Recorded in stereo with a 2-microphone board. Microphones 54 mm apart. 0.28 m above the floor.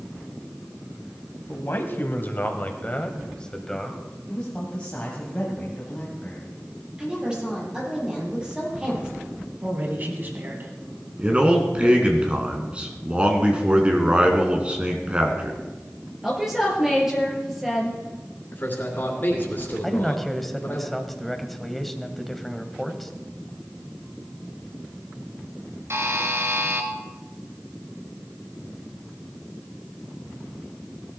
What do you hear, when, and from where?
1.5 s a man speaking: 45° left (ahead or behind), 2.0 m; by 4.0 s 5° left (ahead or behind), 1.7 m
4.3 s a man speaking: 25° left (ahead or behind), 2 m
7.0 s a woman speaking: 15° right (ahead or behind), 7 m
9.6 s a man speaking: 40° right (ahead or behind), 3 m
11.2 s a man speaking: 20° right (ahead or behind), 2.5 m
16.2 s a woman speaking: 10° right (ahead or behind), 4.5 m
18.5 s a man speaking: 45° left (ahead or behind), 2.5 m
19.8 s a man speaking: centre (ahead or behind), 1.1 m
25.9 s a buzzer: 55° right (ahead or behind), 1.4 m